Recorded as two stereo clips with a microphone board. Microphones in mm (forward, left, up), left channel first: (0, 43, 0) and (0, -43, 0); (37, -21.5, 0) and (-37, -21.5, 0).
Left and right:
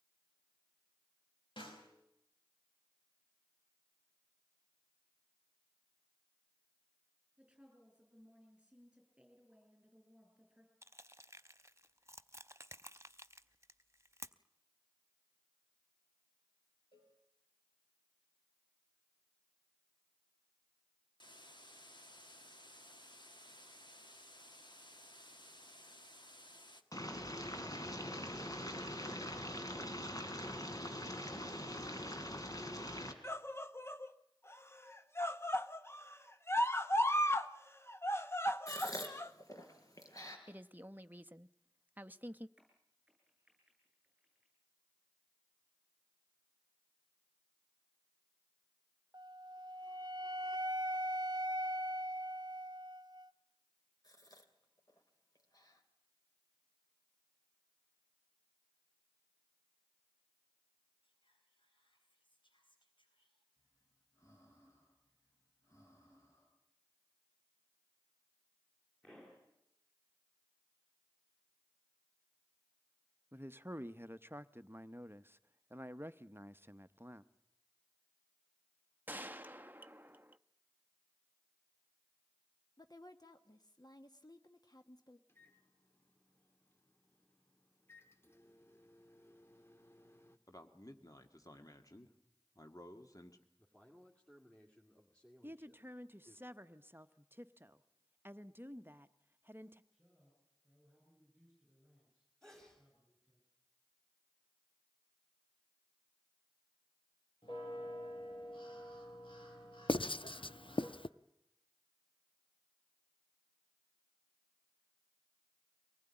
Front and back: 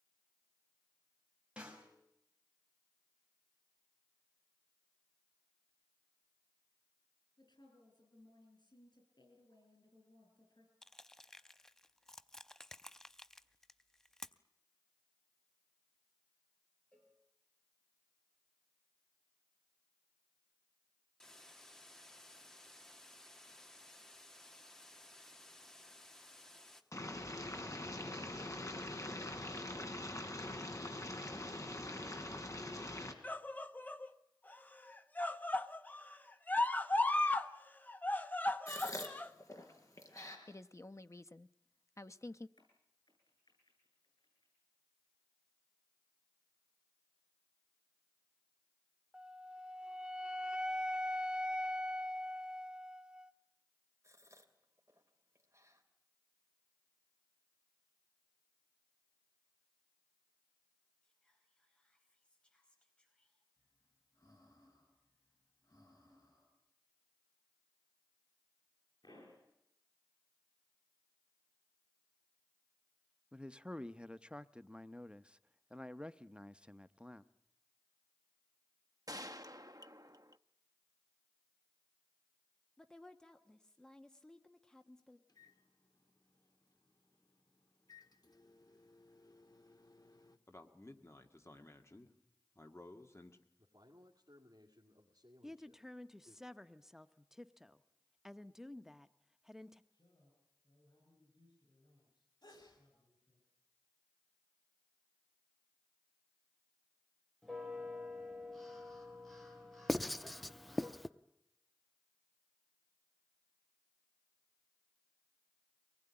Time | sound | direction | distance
1.6 | a snare drum | 105° left | 4 m
7.4 | a woman speaking | 10° right | 8 m
10.8 | crushing | 75° right | 0.7 m
16.9 | a cowbell | 75° left | 6.5 m
21.2 | a hiss | 80° left | 1.9 m
26.9 | boiling | 45° left | 2.5 m
33.2 | a scream | 50° left | 1.0 m
38.7 | a gasp | 45° left | 3.5 m
40.5 | a woman speaking | 30° right | 0.7 m
42.6 | a crack | 10° right | 7.5 m
49.1 | a flute | 105° right | 0.8 m
54.0 | a gasp | 130° left | 3 m
61.0 | whispering | 75° left | 4 m
63.6 | breathing | 35° left | 9.5 m
69.0 | a pop | 10° left | 9 m
73.3 | a man speaking | 115° right | 0.7 m
79.1 | a gunshot | 155° right | 0.6 m
82.8 | a woman speaking | 80° left | 1.3 m
85.3 | a microwave | 30° left | 1.2 m
90.5 | a man speaking | 45° left | 1.7 m
93.6 | a man speaking | 165° left | 2.5 m
95.4 | a woman speaking | 100° right | 0.8 m
99.9 | a man speaking | straight ahead | 9.5 m
102.4 | a sneeze | 5° left | 5.5 m
107.4 | a bell | 85° left | 6 m
109.9 | writing | 90° left | 0.6 m